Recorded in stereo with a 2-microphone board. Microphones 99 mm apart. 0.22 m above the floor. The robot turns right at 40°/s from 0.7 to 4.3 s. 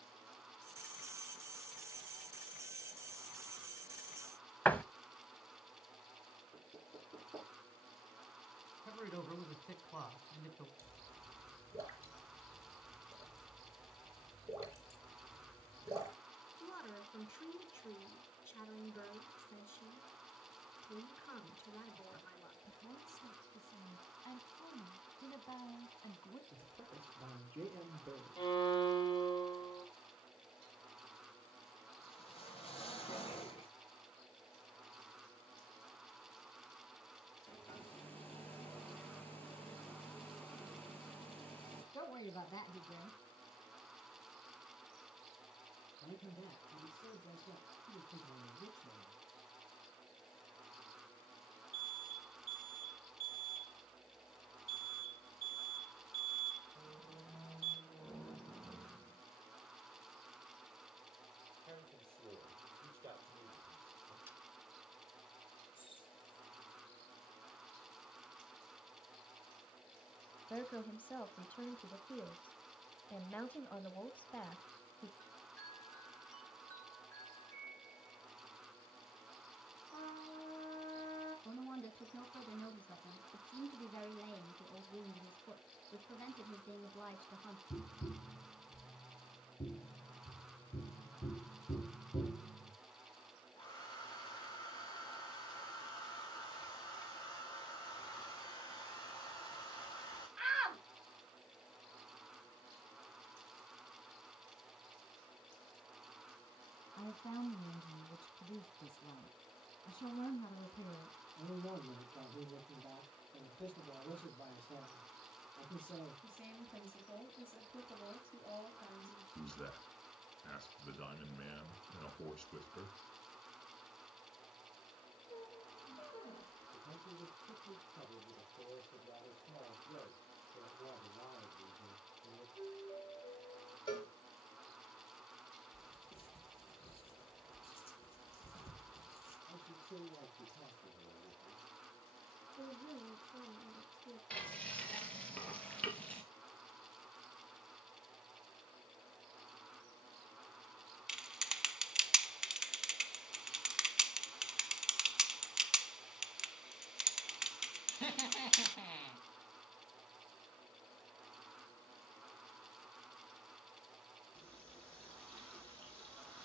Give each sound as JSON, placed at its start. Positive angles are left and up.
{"t": 4.7, "sound": "a door slam", "side_deg": 15, "distance_m": 0.7}
{"t": 6.5, "sound": "knocking", "side_deg": -25, "distance_m": 3.5}
{"t": 8.8, "sound": "a man speaking", "side_deg": 20, "distance_m": 2.0}
{"t": 10.8, "sound": "a pop", "side_deg": -30, "distance_m": 5.0}
{"t": 16.6, "sound": "a woman speaking", "side_deg": 25, "distance_m": 2.0}
{"t": 22.6, "sound": "a woman speaking", "side_deg": 35, "distance_m": 1.8}
{"t": 26.5, "sound": "a man speaking", "side_deg": -20, "distance_m": 4.5}
{"t": 28.4, "sound": "a violin", "side_deg": 60, "distance_m": 2.0}
{"t": 32.0, "sound": "a whoosh", "side_deg": 75, "distance_m": 5.5}
{"t": 37.5, "sound": "a hair dryer", "side_deg": 20, "distance_m": 3.5}
{"t": 41.9, "sound": "a woman speaking", "side_deg": 40, "distance_m": 1.9}
{"t": 46.0, "sound": "a man speaking", "side_deg": 40, "distance_m": 5.5}
{"t": 51.7, "sound": "an alarm", "side_deg": 35, "distance_m": 3.0}
{"t": 56.8, "sound": "a squeak", "side_deg": 10, "distance_m": 1.6}
{"t": 61.7, "sound": "a man speaking", "side_deg": -25, "distance_m": 4.5}
{"t": 64.3, "sound": "a dropped coin", "side_deg": -25, "distance_m": 1.3}
{"t": 65.8, "sound": "keys jangling", "side_deg": 60, "distance_m": 5.0}
{"t": 70.5, "sound": "a woman speaking", "side_deg": 15, "distance_m": 1.0}
{"t": 75.2, "sound": "a chime", "side_deg": 25, "distance_m": 8.5}
{"t": 79.9, "sound": "a trumpet", "side_deg": 45, "distance_m": 3.0}
{"t": 81.5, "sound": "a woman speaking", "side_deg": 15, "distance_m": 2.0}
{"t": 87.7, "sound": "tapping", "side_deg": 65, "distance_m": 3.0}
{"t": 93.6, "sound": "a hair dryer", "side_deg": 35, "distance_m": 4.0}
{"t": 100.4, "sound": "a shout", "side_deg": -5, "distance_m": 1.7}
{"t": 107.0, "sound": "a woman speaking", "side_deg": 55, "distance_m": 1.7}
{"t": 111.4, "sound": "a man speaking", "side_deg": 15, "distance_m": 6.5}
{"t": 116.2, "sound": "a woman speaking", "side_deg": -10, "distance_m": 5.5}
{"t": 119.3, "sound": "a man speaking", "side_deg": 5, "distance_m": 2.0}
{"t": 125.3, "sound": "a squeak", "side_deg": 70, "distance_m": 3.5}
{"t": 126.7, "sound": "a man speaking", "side_deg": 55, "distance_m": 5.0}
{"t": 132.6, "sound": "a doorbell", "side_deg": 70, "distance_m": 6.0}
{"t": 133.9, "sound": "a cowbell", "side_deg": 50, "distance_m": 3.5}
{"t": 135.7, "sound": "tearing paper", "side_deg": 70, "distance_m": 6.0}
{"t": 139.5, "sound": "a man speaking", "side_deg": 20, "distance_m": 6.5}
{"t": 142.5, "sound": "a woman speaking", "side_deg": 0, "distance_m": 3.5}
{"t": 144.3, "sound": "frying", "side_deg": 15, "distance_m": 3.0}
{"t": 151.1, "sound": "typing on a keyboard", "side_deg": -5, "distance_m": 0.6}
{"t": 157.9, "sound": "laughter", "side_deg": 10, "distance_m": 1.9}
{"t": 164.3, "sound": "a running tap", "side_deg": 15, "distance_m": 6.0}